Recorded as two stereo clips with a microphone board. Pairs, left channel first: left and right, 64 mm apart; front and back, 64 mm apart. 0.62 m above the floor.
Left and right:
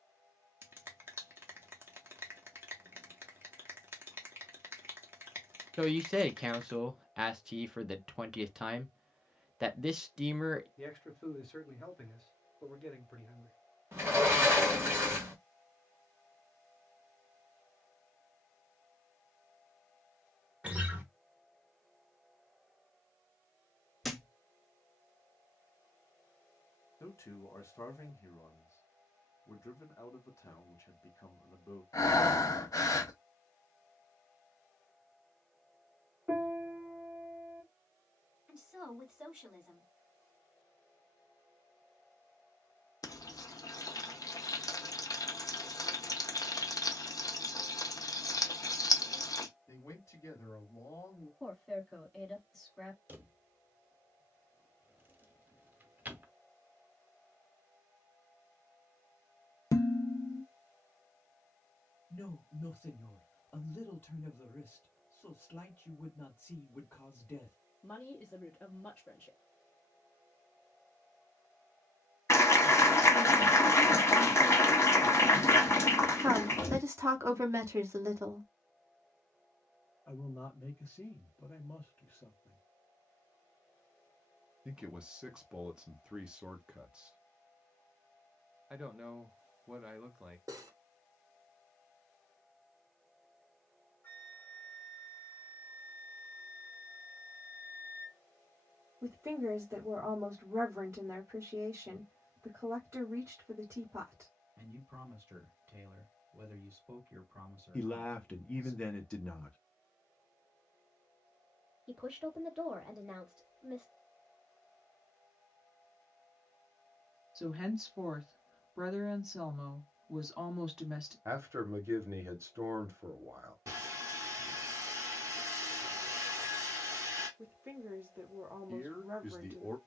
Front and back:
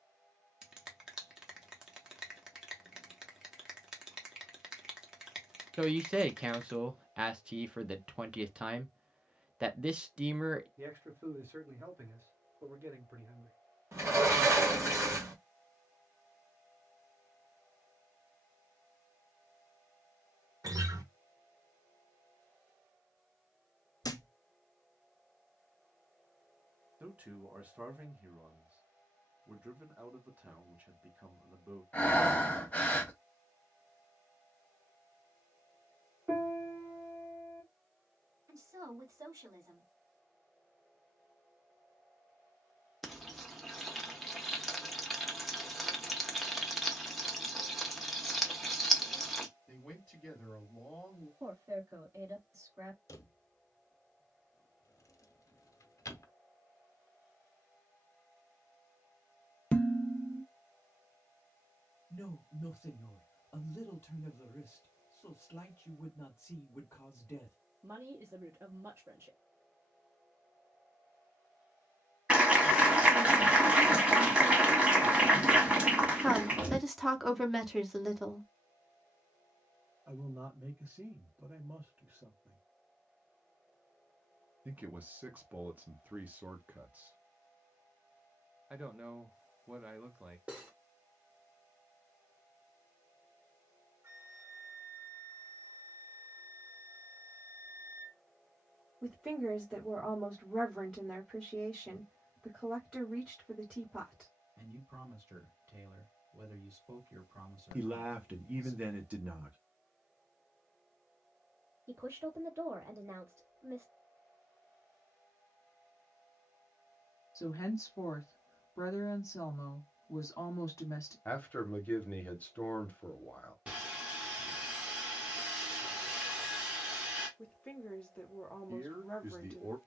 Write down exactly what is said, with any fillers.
So you say, Council, asked he for the twentieth time, that this steamer... The extra food is certainly helping us, but we're getting pretty hungry. So too our starving Hurons were driven out of a town which had become an abode. And so with socialism. They went together a long... Poor Faircoat ate up the scrap. No, no, senor. A little turn of the wrist, so slight you would not see, would cause death. Money is the root of much friendship. Come, let us talk over matters a little. I will not make a scene, but I must do something. I think it was six bullets and three sword cuts. I don't know what I look like. With fingers that were almost reverent in their appreciation, the collector reached for the teapot. And you promised her, Taylor, whether you spoke your promise or not. He laughed, and even then it did not. He pushed open the door and announced, Miss... So henceforth, Brother Anselmo was almost domestic. After McGivney had stormed for a while. With fingers that were almost Here reverent. Is the or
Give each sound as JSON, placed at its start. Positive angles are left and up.
{"t": 0.6, "sound": "a finger snap", "azimuth_deg": -105, "distance_m": 1.0}
{"t": 5.8, "sound": "a man speaking", "azimuth_deg": -150, "distance_m": 0.5}
{"t": 10.8, "sound": "a man speaking", "azimuth_deg": 170, "distance_m": 1.4}
{"t": 13.9, "sound": "a sliding door", "azimuth_deg": -140, "distance_m": 1.6}
{"t": 20.6, "sound": "a guitar", "azimuth_deg": -160, "distance_m": 0.8}
{"t": 24.0, "sound": "a thud", "azimuth_deg": 0, "distance_m": 0.6}
{"t": 27.0, "sound": "a man speaking", "azimuth_deg": 120, "distance_m": 1.2}
{"t": 31.9, "sound": "breathing", "azimuth_deg": 65, "distance_m": 0.8}
{"t": 36.3, "sound": "a piano", "azimuth_deg": -135, "distance_m": 2.0}
{"t": 38.5, "sound": "a woman speaking", "azimuth_deg": -165, "distance_m": 2.0}
{"t": 43.0, "sound": "frying", "azimuth_deg": 90, "distance_m": 0.8}
{"t": 49.7, "sound": "a man speaking", "azimuth_deg": 65, "distance_m": 1.5}
{"t": 51.4, "sound": "a woman speaking", "azimuth_deg": 175, "distance_m": 1.6}
{"t": 53.1, "sound": "a drawer", "azimuth_deg": -30, "distance_m": 0.7}
{"t": 59.7, "sound": "dishes clattering", "azimuth_deg": 70, "distance_m": 0.8}
{"t": 62.1, "sound": "a woman speaking", "azimuth_deg": 40, "distance_m": 1.4}
{"t": 67.8, "sound": "a woman speaking", "azimuth_deg": 160, "distance_m": 0.8}
{"t": 72.3, "sound": "a clap", "azimuth_deg": 115, "distance_m": 1.4}
{"t": 76.2, "sound": "a woman speaking", "azimuth_deg": -95, "distance_m": 0.9}
{"t": 80.1, "sound": "a man speaking", "azimuth_deg": 140, "distance_m": 1.0}
{"t": 84.7, "sound": "a man speaking", "azimuth_deg": -150, "distance_m": 0.6}
{"t": 88.7, "sound": "a man speaking", "azimuth_deg": -145, "distance_m": 0.7}
{"t": 90.5, "sound": "cutlery clinking", "azimuth_deg": -105, "distance_m": 1.2}
{"t": 94.0, "sound": "a flute", "azimuth_deg": 145, "distance_m": 1.2}
{"t": 99.0, "sound": "a woman speaking", "azimuth_deg": -105, "distance_m": 1.5}
{"t": 104.6, "sound": "a man speaking", "azimuth_deg": -145, "distance_m": 2.0}
{"t": 107.7, "sound": "a man speaking", "azimuth_deg": 145, "distance_m": 0.7}
{"t": 111.9, "sound": "a woman speaking", "azimuth_deg": -165, "distance_m": 1.5}
{"t": 117.3, "sound": "a woman speaking", "azimuth_deg": -10, "distance_m": 1.3}
{"t": 121.2, "sound": "a man speaking", "azimuth_deg": -60, "distance_m": 1.0}
{"t": 123.7, "sound": "sawing", "azimuth_deg": -110, "distance_m": 1.2}
{"t": 127.4, "sound": "a woman speaking", "azimuth_deg": -60, "distance_m": 1.1}
{"t": 128.7, "sound": "a man speaking", "azimuth_deg": -175, "distance_m": 1.3}